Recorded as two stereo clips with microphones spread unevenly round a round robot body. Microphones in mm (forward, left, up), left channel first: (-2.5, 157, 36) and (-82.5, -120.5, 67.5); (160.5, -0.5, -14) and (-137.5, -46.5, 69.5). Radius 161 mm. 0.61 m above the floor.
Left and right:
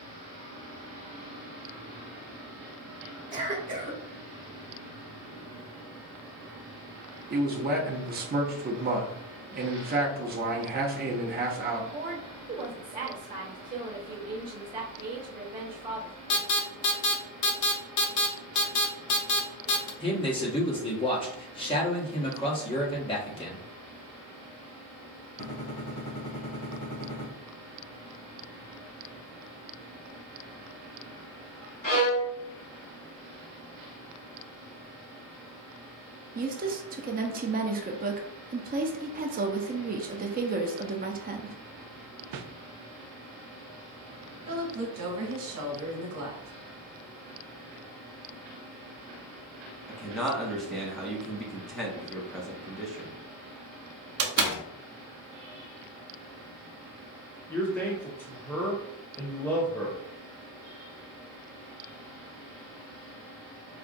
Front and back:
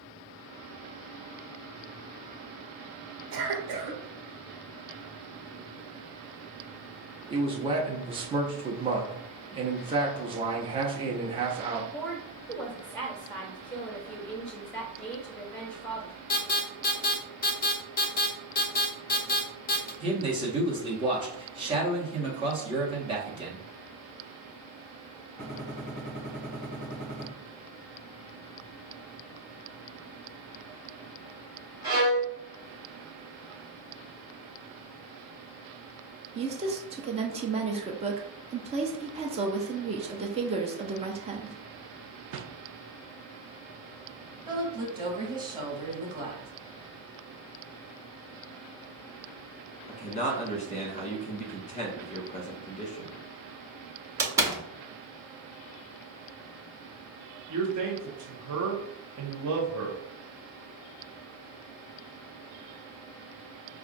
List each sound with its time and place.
3.3 s a cough: 170° right, 1.7 m
7.3 s a man speaking: 85° right, 0.8 m
11.9 s a woman speaking: 55° right, 0.8 m
16.3 s an alarm: 60° left, 0.7 m
20.0 s a man speaking: 105° left, 1.3 m
25.4 s a gunshot: 75° left, 2 m
31.8 s a violin: 105° left, 2 m
36.4 s a woman speaking: 90° right, 0.6 m
42.3 s a whoosh: 130° right, 0.5 m
44.5 s a woman speaking: 85° right, 1.3 m
49.9 s a man speaking: 5° right, 1.0 m
54.2 s a door slam: 80° right, 0.7 m
57.5 s a man speaking: 150° left, 1.0 m